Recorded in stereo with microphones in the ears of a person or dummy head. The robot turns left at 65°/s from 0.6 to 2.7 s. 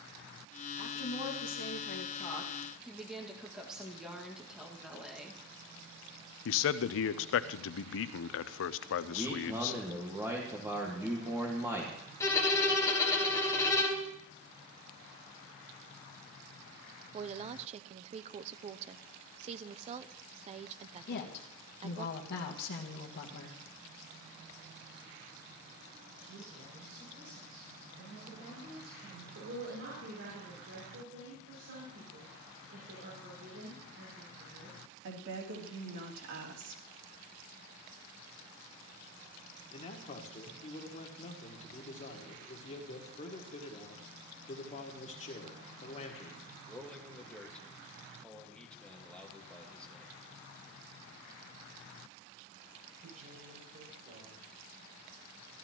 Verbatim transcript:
After more of the same kind of talk, he began to cook up some yarn to tell the valet. He said that he expected to be beaten at first by the we Swedes. We come in the right of our newborn might. Boil a large chicken in three quarts of water. Season with salt, sage, and pepper. Yet, you all about Samuel Butler. Well, it might be rather a dreadful thing for some people if they are forbidden as they forgive. I beg of you not to ask. In that costume, he would have left nothing to be desired if he had been further fitted out with a bottomless chair, a lantern, rolling in the dirt, calling each man loudly by his name. The children of Father.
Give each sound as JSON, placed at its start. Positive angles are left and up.
{"t": 0.8, "sound": "a woman speaking", "azimuth_deg": 120, "distance_m": 1.9}
{"t": 6.5, "sound": "a man speaking", "side_deg": 70, "distance_m": 0.5}
{"t": 9.1, "sound": "a man speaking", "side_deg": -15, "distance_m": 1.5}
{"t": 12.2, "sound": "a violin", "side_deg": 15, "distance_m": 2.0}
{"t": 17.1, "sound": "a woman speaking", "side_deg": -35, "distance_m": 0.6}
{"t": 21.1, "sound": "a woman speaking", "side_deg": 55, "distance_m": 1.4}
{"t": 26.2, "sound": "a man speaking", "side_deg": -60, "distance_m": 5.5}
{"t": 29.4, "sound": "a woman speaking", "side_deg": -75, "distance_m": 6.0}
{"t": 35.0, "sound": "a woman speaking", "side_deg": -75, "distance_m": 2.5}
{"t": 39.7, "sound": "a man speaking", "side_deg": 35, "distance_m": 1.5}
{"t": 46.7, "sound": "a man speaking", "side_deg": 5, "distance_m": 1.6}
{"t": 53.0, "sound": "a man speaking", "side_deg": -45, "distance_m": 7.5}